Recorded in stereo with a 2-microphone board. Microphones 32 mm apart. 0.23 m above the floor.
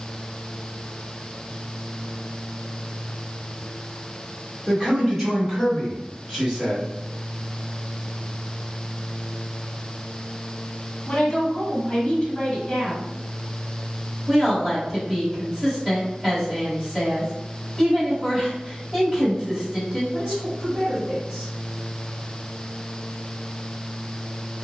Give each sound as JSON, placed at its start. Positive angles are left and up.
{"t": 4.7, "sound": "a man speaking", "side_deg": -10, "distance_m": 2.0}
{"t": 11.1, "sound": "a woman speaking", "side_deg": 30, "distance_m": 1.0}
{"t": 14.3, "sound": "a woman speaking", "side_deg": -20, "distance_m": 1.4}
{"t": 20.1, "sound": "a woman speaking", "side_deg": -10, "distance_m": 1.2}